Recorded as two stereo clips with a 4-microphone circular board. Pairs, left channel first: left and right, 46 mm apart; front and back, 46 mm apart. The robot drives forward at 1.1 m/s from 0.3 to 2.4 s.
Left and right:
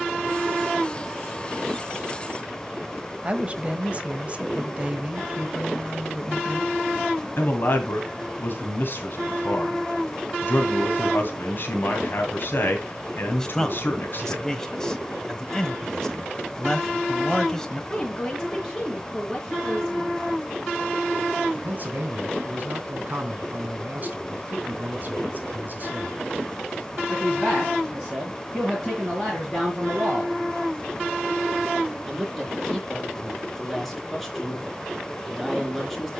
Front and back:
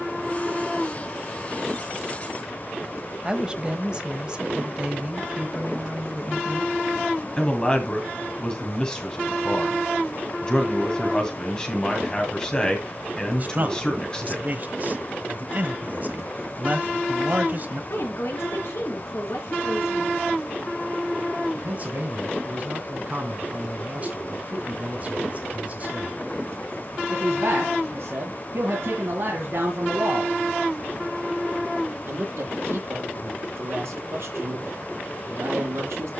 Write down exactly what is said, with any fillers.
I wish Ben was here so we could baby people around the wouldn't Emma Ladbruk was the mistress of the farm. Jointly with her husband, she might have her say, and to a certain extent. Suspicious of the anachronism left the largest. I am going to the king for what he owes me. Pennsylvania was not uncommon to find a master with frequent relatives in his estate. If he's back, I said, he'll have taken the ladders down from the wall. I looked at the keeper and the last question. Did I emerge with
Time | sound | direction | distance
3.2 | a woman speaking | 125° right | 1.2 m
7.4 | a man speaking | 70° left | 2 m
13.4 | a man speaking | 160° left | 1.3 m
17.9 | a woman speaking | 20° left | 3.5 m
21.5 | a man speaking | 130° right | 3 m
27.1 | a man speaking | 170° right | 2.5 m
32.1 | a woman speaking | straight behind | 4.5 m